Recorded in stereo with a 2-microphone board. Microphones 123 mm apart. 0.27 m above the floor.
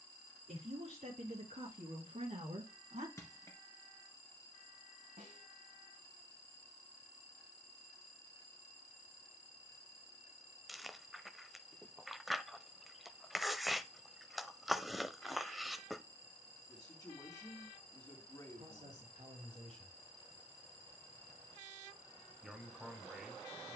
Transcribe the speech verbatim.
If you will step into the coffee room for an hour, huh? The situation is a grave process one. Of colonization. Young Conway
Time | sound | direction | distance
0.5 | a man speaking | 80° right | 5 m
3.2 | crushing | 25° left (ahead or behind) | 1.5 m
5.2 | a snare drum | 80° right | 5 m
10.7 | chewing | centre (ahead or behind) | 0.5 m
16.7 | a man speaking | 30° left (ahead or behind) | 2.5 m
18.6 | a man speaking | 75° right (ahead or behind) | 5 m
22.4 | a man speaking | 5° right (ahead or behind) | 1.8 m